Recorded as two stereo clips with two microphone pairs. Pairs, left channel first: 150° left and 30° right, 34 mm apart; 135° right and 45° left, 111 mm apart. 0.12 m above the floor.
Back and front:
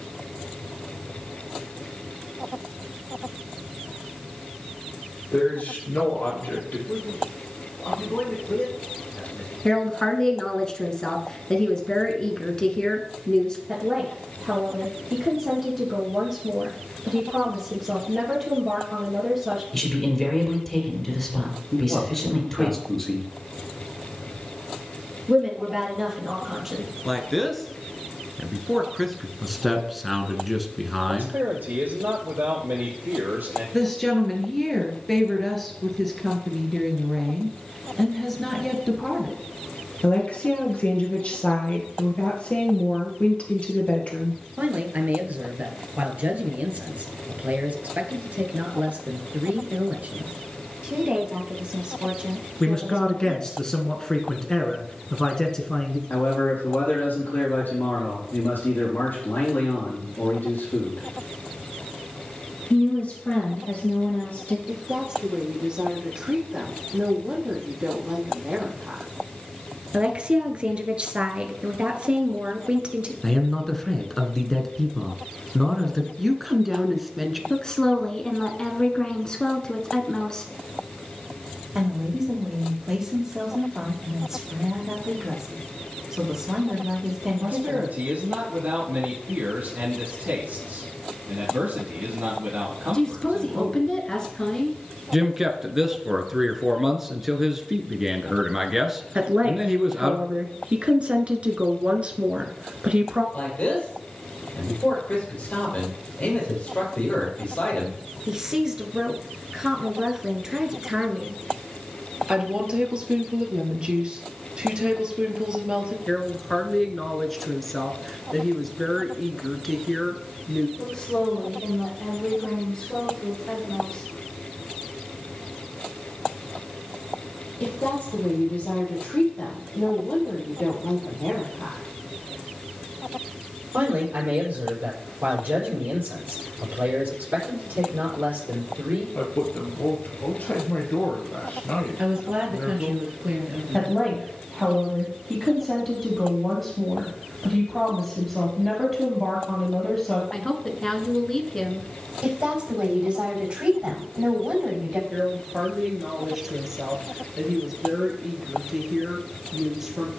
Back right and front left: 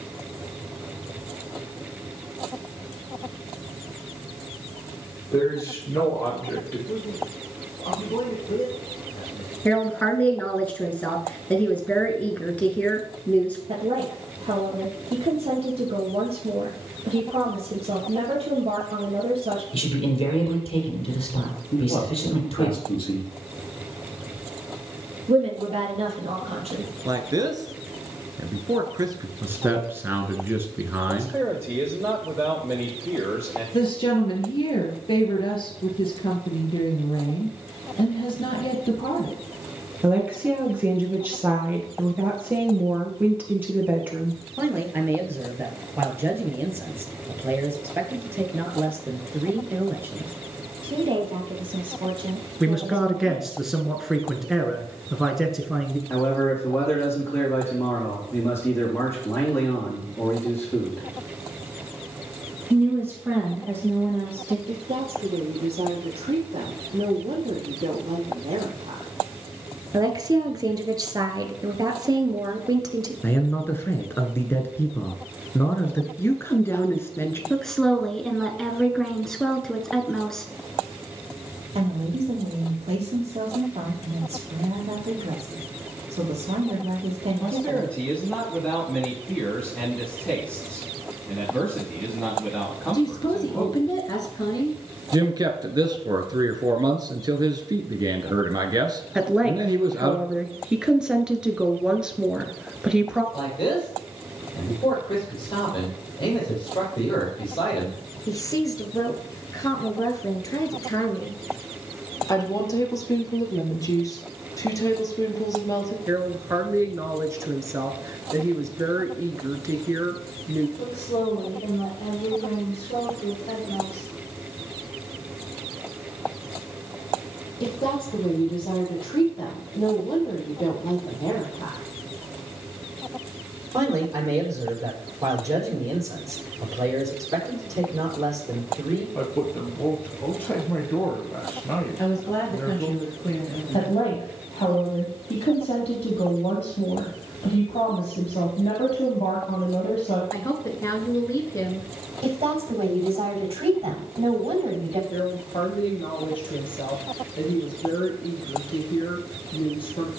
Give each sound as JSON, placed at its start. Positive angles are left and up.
{"t": 5.3, "sound": "a man speaking", "azimuth_deg": 170, "distance_m": 3.5}
{"t": 6.9, "sound": "a man speaking", "azimuth_deg": -170, "distance_m": 5.0}
{"t": 9.7, "sound": "a woman speaking", "azimuth_deg": 170, "distance_m": 1.1}
{"t": 13.7, "sound": "a woman speaking", "azimuth_deg": 35, "distance_m": 2.5}
{"t": 19.7, "sound": "a man speaking", "azimuth_deg": -130, "distance_m": 4.0}
{"t": 21.7, "sound": "a man speaking", "azimuth_deg": -130, "distance_m": 2.5}
{"t": 25.3, "sound": "a woman speaking", "azimuth_deg": 45, "distance_m": 3.0}
{"t": 27.1, "sound": "a man speaking", "azimuth_deg": 65, "distance_m": 1.2}
{"t": 29.4, "sound": "a man speaking", "azimuth_deg": 60, "distance_m": 1.5}
{"t": 31.1, "sound": "a man speaking", "azimuth_deg": -25, "distance_m": 5.0}
{"t": 33.7, "sound": "a woman speaking", "azimuth_deg": -125, "distance_m": 1.9}
{"t": 40.0, "sound": "a woman speaking", "azimuth_deg": 115, "distance_m": 2.0}
{"t": 44.6, "sound": "a man speaking", "azimuth_deg": -20, "distance_m": 2.0}
{"t": 50.8, "sound": "a woman speaking", "azimuth_deg": 15, "distance_m": 2.5}
{"t": 52.6, "sound": "a man speaking", "azimuth_deg": 125, "distance_m": 1.5}
{"t": 56.1, "sound": "a man speaking", "azimuth_deg": 155, "distance_m": 5.0}
{"t": 62.7, "sound": "a woman speaking", "azimuth_deg": 125, "distance_m": 2.5}
{"t": 64.7, "sound": "a woman speaking", "azimuth_deg": 25, "distance_m": 4.0}
{"t": 69.9, "sound": "a woman speaking", "azimuth_deg": 10, "distance_m": 1.6}
{"t": 73.2, "sound": "a man speaking", "azimuth_deg": -145, "distance_m": 1.3}
{"t": 76.2, "sound": "a woman speaking", "azimuth_deg": -110, "distance_m": 1.2}
{"t": 77.5, "sound": "a woman speaking", "azimuth_deg": 145, "distance_m": 1.3}
{"t": 81.8, "sound": "a woman speaking", "azimuth_deg": 35, "distance_m": 3.5}
{"t": 87.4, "sound": "a man speaking", "azimuth_deg": -55, "distance_m": 4.0}
{"t": 92.9, "sound": "a woman speaking", "azimuth_deg": -155, "distance_m": 1.4}
{"t": 95.1, "sound": "a man speaking", "azimuth_deg": 40, "distance_m": 1.5}
{"t": 99.2, "sound": "a woman speaking", "azimuth_deg": -35, "distance_m": 1.3}
{"t": 103.3, "sound": "a man speaking", "azimuth_deg": -170, "distance_m": 5.0}
{"t": 108.3, "sound": "a woman speaking", "azimuth_deg": -90, "distance_m": 1.4}
{"t": 112.3, "sound": "a woman speaking", "azimuth_deg": -80, "distance_m": 2.0}
{"t": 116.1, "sound": "a woman speaking", "azimuth_deg": 70, "distance_m": 1.2}
{"t": 120.8, "sound": "a woman speaking", "azimuth_deg": -145, "distance_m": 5.0}
{"t": 127.6, "sound": "a woman speaking", "azimuth_deg": -175, "distance_m": 4.0}
{"t": 133.7, "sound": "a man speaking", "azimuth_deg": -15, "distance_m": 5.0}
{"t": 139.2, "sound": "a man speaking", "azimuth_deg": 155, "distance_m": 2.0}
{"t": 142.0, "sound": "a woman speaking", "azimuth_deg": -75, "distance_m": 2.5}
{"t": 143.7, "sound": "a woman speaking", "azimuth_deg": -125, "distance_m": 4.0}
{"t": 150.3, "sound": "a woman speaking", "azimuth_deg": -150, "distance_m": 1.4}
{"t": 152.2, "sound": "a woman speaking", "azimuth_deg": 25, "distance_m": 5.5}
{"t": 155.1, "sound": "a woman speaking", "azimuth_deg": -105, "distance_m": 2.5}